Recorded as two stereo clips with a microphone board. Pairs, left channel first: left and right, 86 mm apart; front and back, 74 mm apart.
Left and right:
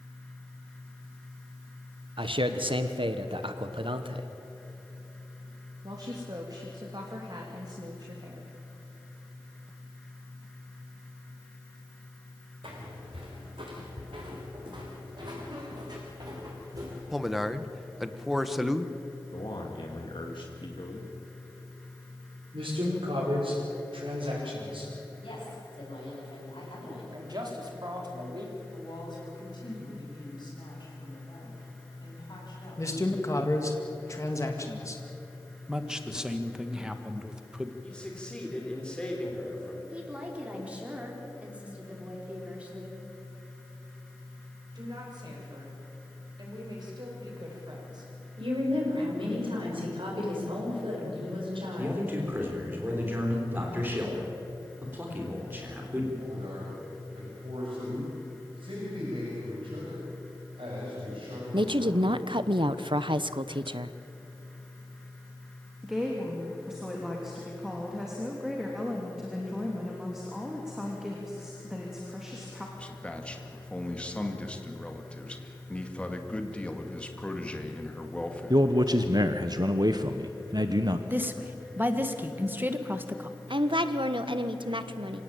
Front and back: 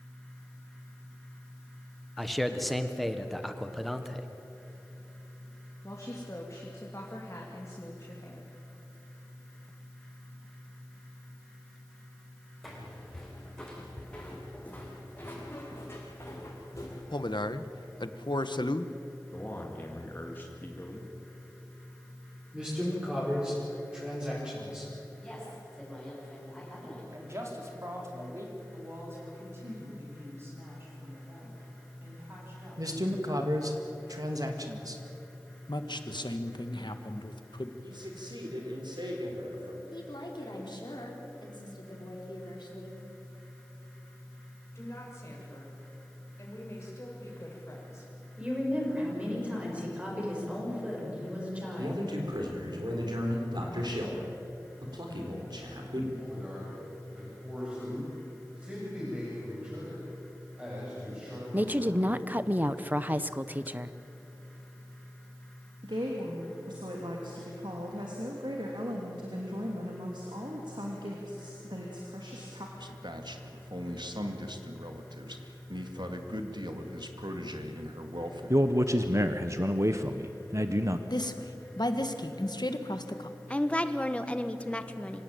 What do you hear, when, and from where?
2.2 s a man speaking: 90° right, 1.2 m
5.8 s a woman speaking: 50° right, 2.5 m
12.6 s footsteps: 90° right, 5.5 m; by 17.0 s 45° right, 5.5 m
17.1 s a man speaking: straight ahead, 1.1 m
19.3 s a man speaking: 65° left, 2.5 m
22.5 s a man speaking: 100° right, 5.5 m
25.2 s a woman speaking: 85° left, 9.5 m
27.1 s a man speaking: 130° right, 4 m
28.7 s a woman speaking: 125° left, 9 m
32.8 s a man speaking: 145° left, 2 m
35.7 s a man speaking: 10° right, 1.7 m
37.8 s a man speaking: 170° left, 3.5 m
39.9 s a woman speaking: 15° right, 3.5 m
44.8 s a woman speaking: 55° right, 6 m
48.4 s a woman speaking: 105° right, 6.5 m
51.8 s a man speaking: 160° right, 4 m
56.2 s a man speaking: 105° right, 7 m
61.5 s a woman speaking: 110° right, 0.8 m
65.8 s a woman speaking: 175° right, 3 m
72.8 s a man speaking: 165° left, 2 m
78.5 s a man speaking: 130° right, 0.9 m
81.1 s a woman speaking: 25° right, 1.6 m
83.5 s a woman speaking: 75° right, 1.3 m